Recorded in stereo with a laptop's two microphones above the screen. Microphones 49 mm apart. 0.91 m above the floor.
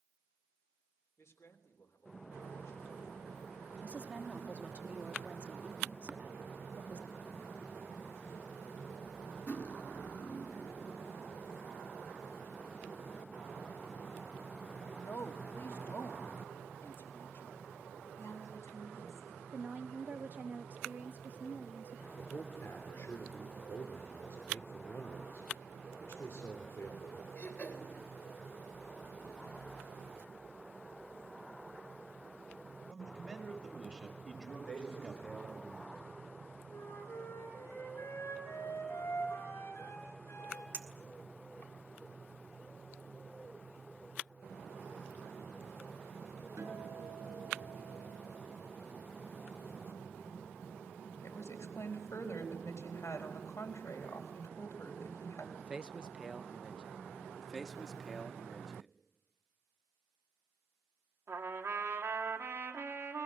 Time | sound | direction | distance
1.2 | a man speaking | 75° left (ahead or behind) | 3.5 m
3.8 | a woman speaking | 30° right (ahead or behind) | 1.3 m
6.1 | tapping | 40° right (ahead or behind) | 0.6 m
9.5 | cutlery clinking | 35° left (ahead or behind) | 0.8 m
14.9 | a woman speaking | 60° left (ahead or behind) | 2.5 m
18.2 | a woman speaking | 75° left (ahead or behind) | 5.5 m
19.5 | a woman speaking | 35° right (ahead or behind) | 0.5 m
22.2 | a man speaking | 65° left (ahead or behind) | 3 m
27.4 | throat clearing | 40° left (ahead or behind) | 3.5 m
32.9 | a man speaking | 20° right (ahead or behind) | 2 m
34.5 | a man speaking | 25° left (ahead or behind) | 5.5 m
36.7 | a flute | 75° left (ahead or behind) | 9 m
40.7 | a clink | 45° left (ahead or behind) | 1.6 m
46.6 | a guitar | 75° right (ahead or behind) | 10 m
51.2 | a woman speaking | 80° left | 4 m
55.6 | a man speaking | 20° right (ahead or behind) | 0.7 m
57.4 | a man speaking | 5° right (ahead or behind) | 2 m
61.3 | a trumpet | 65° right (ahead or behind) | 2 m